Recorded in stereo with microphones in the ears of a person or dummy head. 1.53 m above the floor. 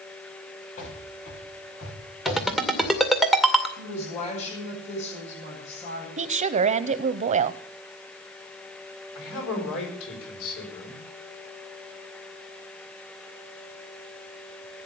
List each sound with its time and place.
0.8 s running footsteps: 40° left (ahead or behind), 7.5 m; by 3.0 s 55° left (ahead or behind), 7 m
2.2 s a ringtone: centre (ahead or behind), 2 m
3.8 s a woman speaking: 35° left (ahead or behind), 8 m
6.2 s a woman speaking: 35° right (ahead or behind), 0.8 m
9.2 s a man speaking: 75° left (ahead or behind), 6 m